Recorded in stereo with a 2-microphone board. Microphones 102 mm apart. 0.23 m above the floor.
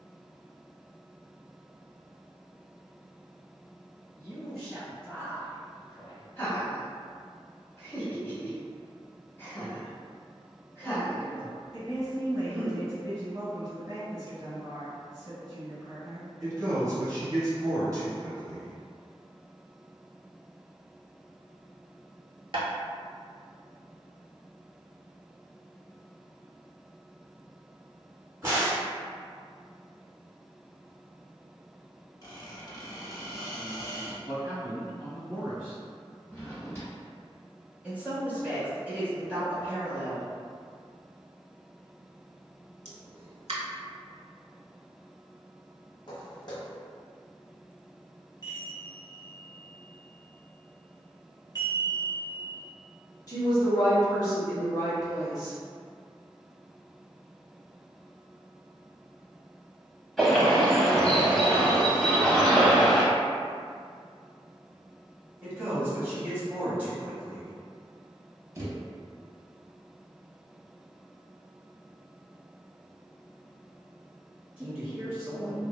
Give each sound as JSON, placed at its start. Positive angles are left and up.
{"t": 4.2, "sound": "a man speaking", "side_deg": -10, "distance_m": 1.3}
{"t": 6.4, "sound": "laughter", "side_deg": 25, "distance_m": 1.3}
{"t": 11.7, "sound": "a woman speaking", "side_deg": -30, "distance_m": 1.8}
{"t": 16.4, "sound": "a man speaking", "side_deg": -30, "distance_m": 1.7}
{"t": 22.5, "sound": "tapping", "side_deg": -55, "distance_m": 0.6}
{"t": 28.4, "sound": "a crack", "side_deg": -30, "distance_m": 1.3}
{"t": 32.2, "sound": "a squeak", "side_deg": 40, "distance_m": 0.7}
{"t": 34.2, "sound": "a man speaking", "side_deg": 15, "distance_m": 1.5}
{"t": 36.3, "sound": "a drawer", "side_deg": 20, "distance_m": 1.4}
{"t": 37.8, "sound": "a woman speaking", "side_deg": -15, "distance_m": 1.3}
{"t": 42.9, "sound": "a pop", "side_deg": -85, "distance_m": 0.5}
{"t": 46.1, "sound": "footsteps", "side_deg": 45, "distance_m": 0.8}
{"t": 48.4, "sound": "a chime", "side_deg": 40, "distance_m": 1.0}
{"t": 53.3, "sound": "a woman speaking", "side_deg": 35, "distance_m": 1.2}
{"t": 60.2, "sound": "a bird", "side_deg": 0, "distance_m": 0.6}
{"t": 65.4, "sound": "a man speaking", "side_deg": -15, "distance_m": 1.1}
{"t": 68.5, "sound": "a thud", "side_deg": -35, "distance_m": 0.7}
{"t": 74.6, "sound": "a man speaking", "side_deg": -10, "distance_m": 1.6}